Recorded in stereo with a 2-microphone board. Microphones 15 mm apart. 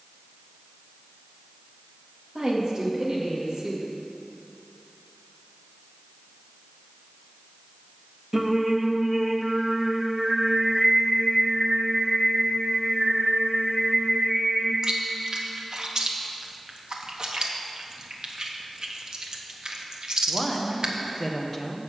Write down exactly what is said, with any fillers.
By stupidity, stu "One," said Ojo.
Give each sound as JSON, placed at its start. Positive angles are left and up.
{"t": 2.4, "sound": "a woman speaking", "side_deg": -50, "distance_m": 1.8}
{"t": 8.3, "sound": "singing", "side_deg": -20, "distance_m": 0.9}
{"t": 14.8, "sound": "chewing", "side_deg": -50, "distance_m": 0.9}
{"t": 20.3, "sound": "a woman speaking", "side_deg": 5, "distance_m": 1.0}